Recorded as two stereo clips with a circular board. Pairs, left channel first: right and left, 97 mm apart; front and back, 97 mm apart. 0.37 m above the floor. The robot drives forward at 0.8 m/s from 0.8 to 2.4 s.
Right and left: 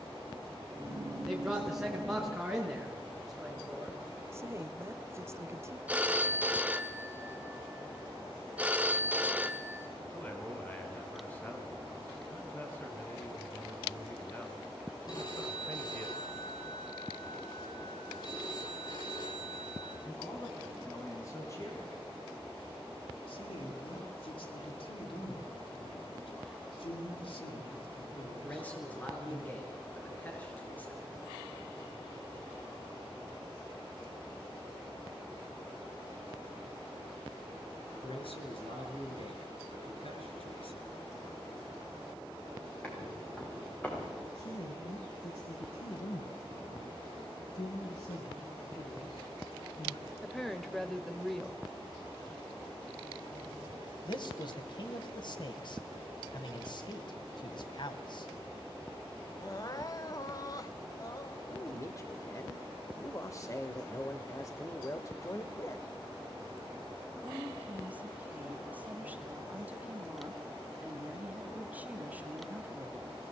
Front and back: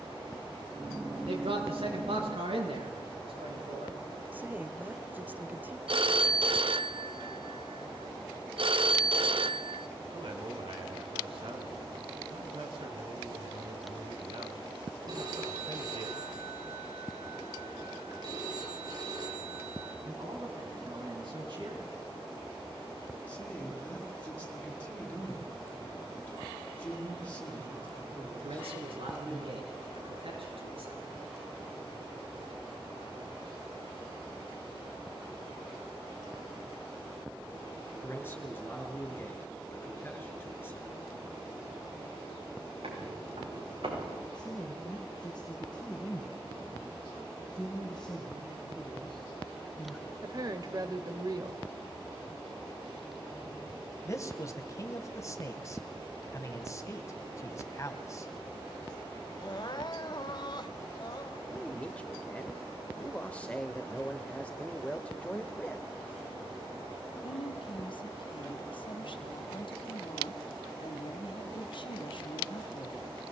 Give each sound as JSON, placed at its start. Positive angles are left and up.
{"t": 1.3, "sound": "a man speaking", "azimuth_deg": 175, "distance_m": 6.0}
{"t": 4.3, "sound": "a man speaking", "azimuth_deg": 125, "distance_m": 1.0}
{"t": 5.9, "sound": "a phone ringing", "azimuth_deg": 165, "distance_m": 0.8}
{"t": 10.0, "sound": "a man speaking", "azimuth_deg": -160, "distance_m": 3.0}
{"t": 15.1, "sound": "a phone ringing", "azimuth_deg": -135, "distance_m": 4.5}
{"t": 20.0, "sound": "a man speaking", "azimuth_deg": -150, "distance_m": 5.0}
{"t": 23.3, "sound": "a man speaking", "azimuth_deg": -75, "distance_m": 5.0}
{"t": 28.4, "sound": "a man speaking", "azimuth_deg": -165, "distance_m": 5.5}
{"t": 38.0, "sound": "a man speaking", "azimuth_deg": -70, "distance_m": 6.0}
{"t": 42.8, "sound": "footsteps", "azimuth_deg": -165, "distance_m": 8.5}
{"t": 44.3, "sound": "a man speaking", "azimuth_deg": -85, "distance_m": 3.5}
{"t": 50.2, "sound": "a woman speaking", "azimuth_deg": -175, "distance_m": 1.5}
{"t": 54.0, "sound": "a man speaking", "azimuth_deg": -55, "distance_m": 2.0}
{"t": 59.4, "sound": "crying", "azimuth_deg": -40, "distance_m": 0.8}
{"t": 61.5, "sound": "a man speaking", "azimuth_deg": -70, "distance_m": 1.3}
{"t": 67.2, "sound": "a woman speaking", "azimuth_deg": 20, "distance_m": 2.0}